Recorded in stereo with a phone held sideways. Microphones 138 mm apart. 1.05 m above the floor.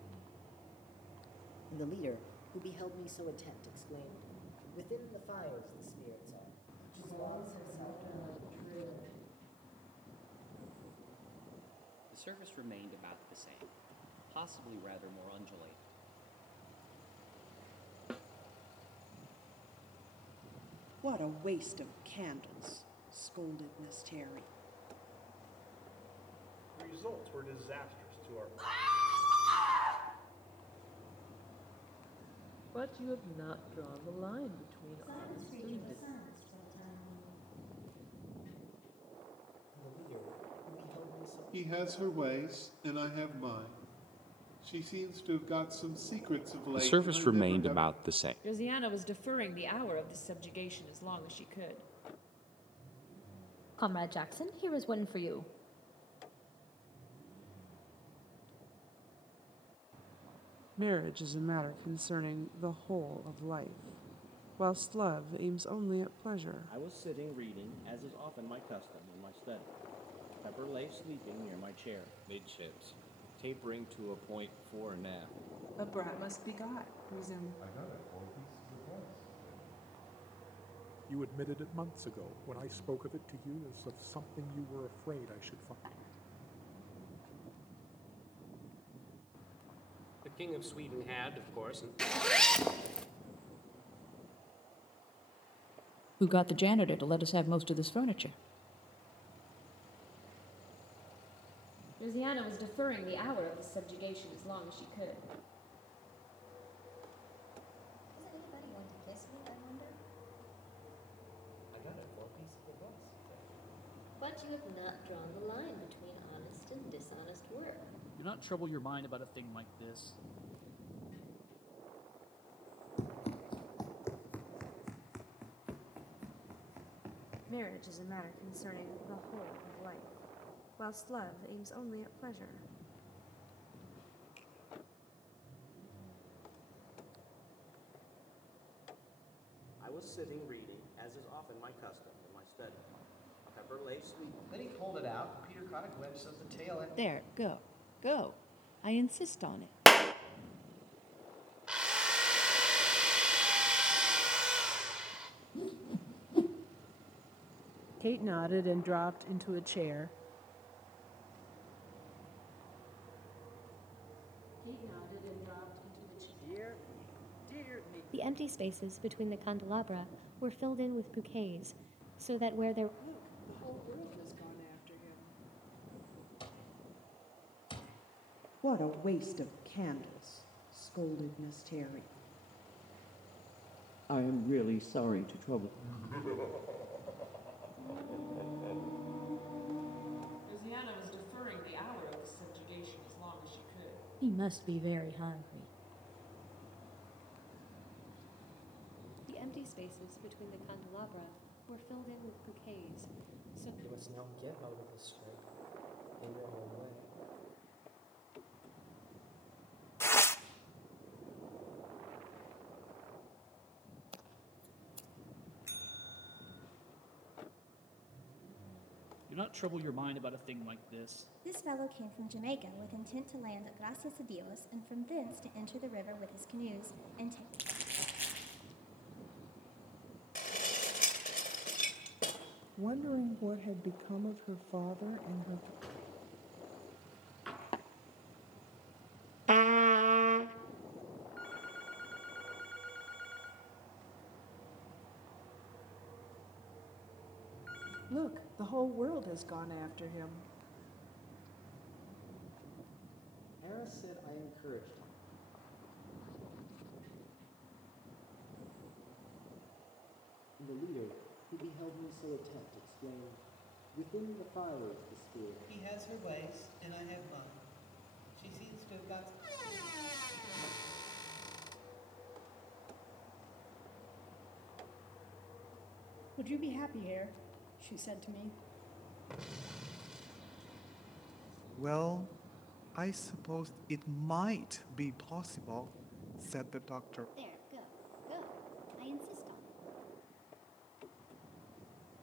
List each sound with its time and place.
1.7 s a man speaking: 60° left (ahead or behind), 1.1 m; by 7.9 s 70° left (ahead or behind), 5 m
6.9 s a woman speaking: 75° left (ahead or behind), 8.5 m
12.1 s a man speaking: 75° right (ahead or behind), 1.9 m
18.1 s a snare drum: 5° right (ahead or behind), 0.6 m
21.0 s a woman speaking: 70° right (ahead or behind), 1.6 m
26.8 s a man speaking: 10° right (ahead or behind), 4 m
28.6 s a scream: 5° right (ahead or behind), 8.5 m
32.7 s a woman speaking: 10° left (ahead or behind), 1.3 m
35.0 s a woman speaking: 70° left (ahead or behind), 6 m
39.7 s a man speaking: 55° left (ahead or behind), 4 m
41.5 s a man speaking: 40° right (ahead or behind), 1.9 m
46.8 s a man speaking: 40° right (ahead or behind), 0.5 m
48.4 s a woman speaking: 60° left (ahead or behind), 1.5 m
53.8 s a woman speaking: 30° left (ahead or behind), 1.3 m
60.8 s a woman speaking: 40° right (ahead or behind), 0.5 m
66.7 s a man speaking: 50° right (ahead or behind), 1.1 m
72.3 s a man speaking: 40° right (ahead or behind), 1.1 m
75.8 s a woman speaking: 25° left (ahead or behind), 3 m
77.6 s a man speaking: 30° left (ahead or behind), 6.5 m
81.1 s a man speaking: 15° right (ahead or behind), 0.7 m
85.8 s tapping: 20° right (ahead or behind), 8.5 m
90.2 s a man speaking: centre (ahead or behind), 2.5 m
92.0 s a zipper: 5° left (ahead or behind), 1.6 m
96.2 s a woman speaking: 40° left (ahead or behind), 0.7 m
102.0 s a woman speaking: 35° left (ahead or behind), 2.5 m
108.2 s a woman speaking: 30° left (ahead or behind), 4 m
111.7 s a man speaking: 45° left (ahead or behind), 4.5 m
114.2 s a woman speaking: 50° left (ahead or behind), 4 m
118.2 s a man speaking: 35° left (ahead or behind), 0.8 m
123.0 s running footsteps: 55° left (ahead or behind), 1.8 m; by 127.4 s 20° right (ahead or behind), 6 m
127.5 s a woman speaking: 25° left (ahead or behind), 1.6 m
134.4 s a finger snap: 55° left (ahead or behind), 4 m
139.8 s a man speaking: 25° left (ahead or behind), 3 m
144.5 s a man speaking: 10° left (ahead or behind), 7 m
147.0 s a woman speaking: 60° left (ahead or behind), 0.5 m
149.9 s a clap: centre (ahead or behind), 0.6 m
151.7 s a drill: 5° right (ahead or behind), 4 m
155.6 s a whoosh: 35° left (ahead or behind), 0.9 m
158.0 s a woman speaking: 20° right (ahead or behind), 0.6 m
164.6 s a woman speaking: 20° right (ahead or behind), 9.5 m
166.4 s a woman speaking: 15° left (ahead or behind), 2.0 m
168.1 s a woman speaking: 50° right (ahead or behind), 0.9 m
173.0 s a woman speaking: 80° left, 3.5 m
176.4 s an alarm clock: 40° left (ahead or behind), 3.5 m
178.6 s a woman speaking: 80° left, 1.2 m
184.1 s a woman speaking: 65° left (ahead or behind), 1.1 m
185.8 s laughter: 20° left (ahead or behind), 5.5 m
187.8 s singing: 40° left (ahead or behind), 7.5 m
190.5 s a woman speaking: 35° left (ahead or behind), 7 m
194.2 s a woman speaking: 35° right (ahead or behind), 1.0 m
199.3 s a woman speaking: 60° left (ahead or behind), 2.0 m
203.8 s a man speaking: 35° right (ahead or behind), 4 m
210.0 s tearing paper: 20° left (ahead or behind), 0.6 m
214.1 s scissors: 45° right (ahead or behind), 2 m
215.7 s a bell: 20° right (ahead or behind), 3 m
219.3 s a man speaking: 55° right (ahead or behind), 1.2 m
221.4 s a woman speaking: 75° right (ahead or behind), 2 m
227.5 s crumpling: 15° right (ahead or behind), 8.5 m
230.3 s dishes clattering: 80° left, 2.5 m
232.8 s a woman speaking: 50° right (ahead or behind), 0.9 m
235.8 s a drawer: centre (ahead or behind), 7 m
237.7 s tapping: 40° left (ahead or behind), 0.8 m
239.5 s a trumpet: 65° right (ahead or behind), 0.7 m
241.4 s a phone ringing: 10° left (ahead or behind), 3.5 m
248.1 s a woman speaking: 30° right (ahead or behind), 2.0 m
253.6 s a man speaking: 45° left (ahead or behind), 2 m
260.6 s a man speaking: 65° left (ahead or behind), 2.5 m
265.7 s a man speaking: 60° left (ahead or behind), 5 m
269.4 s a squeak: 30° left (ahead or behind), 0.8 m
276.4 s a man speaking: 65° left (ahead or behind), 2 m
279.3 s an explosion: 5° right (ahead or behind), 1.8 m
281.8 s a man speaking: centre (ahead or behind), 0.8 m
287.4 s a woman speaking: 55° right (ahead or behind), 3 m